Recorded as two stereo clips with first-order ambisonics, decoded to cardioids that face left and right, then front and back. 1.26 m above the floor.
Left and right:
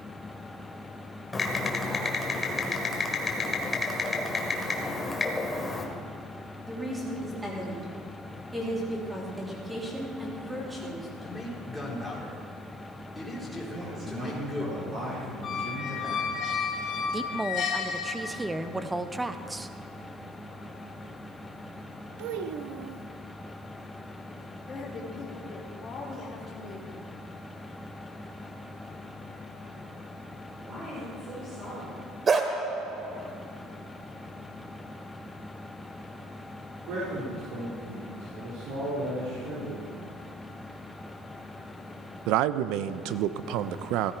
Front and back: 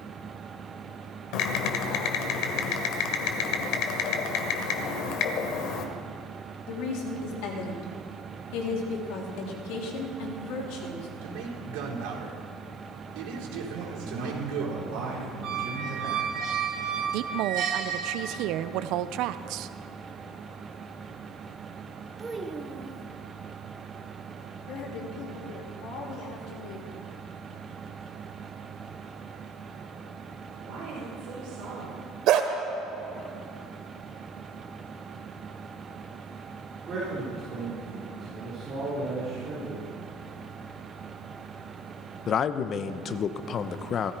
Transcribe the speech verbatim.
The reason is evident. It is because education and virtues to make gunpowder. It is difficult to make good alive and given to hands. Deep mold under the trees here would hold tracks. But I remained to look upon the crowd.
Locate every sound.
1.3 s typing on a keyboard: 15° left, 1.5 m
6.7 s a woman speaking: 10° right, 3 m
11.2 s a man speaking: straight behind, 4 m
13.7 s a man speaking: 145° right, 6.5 m
15.4 s a squeak: 140° left, 3 m
17.1 s a woman speaking: 170° right, 0.6 m
22.2 s a child speaking: 105° right, 1.1 m
24.7 s a woman speaking: 25° left, 2.5 m
30.6 s a woman speaking: 145° right, 5 m
32.3 s a dog barking: 155° right, 1.5 m
36.8 s a man speaking: 115° right, 4 m
42.3 s a man speaking: 60° right, 0.6 m